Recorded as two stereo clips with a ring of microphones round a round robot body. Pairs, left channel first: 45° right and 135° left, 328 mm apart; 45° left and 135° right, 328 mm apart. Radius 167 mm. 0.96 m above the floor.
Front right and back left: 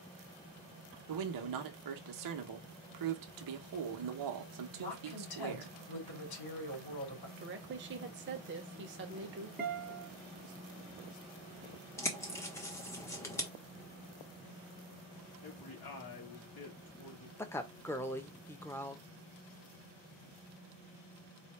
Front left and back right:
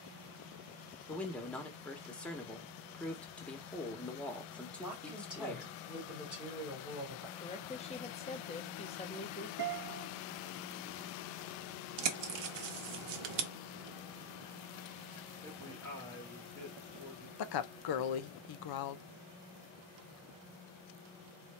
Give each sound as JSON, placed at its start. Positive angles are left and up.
{"t": 1.1, "sound": "a man speaking", "azimuth_deg": 130, "distance_m": 0.9}
{"t": 4.7, "sound": "a woman speaking", "azimuth_deg": -50, "distance_m": 3.0}
{"t": 7.4, "sound": "a woman speaking", "azimuth_deg": 105, "distance_m": 0.9}
{"t": 9.6, "sound": "a guitar", "azimuth_deg": -145, "distance_m": 1.0}
{"t": 12.0, "sound": "a bird", "azimuth_deg": -125, "distance_m": 0.8}
{"t": 15.4, "sound": "a man speaking", "azimuth_deg": -35, "distance_m": 1.7}
{"t": 17.4, "sound": "a woman speaking", "azimuth_deg": 40, "distance_m": 0.6}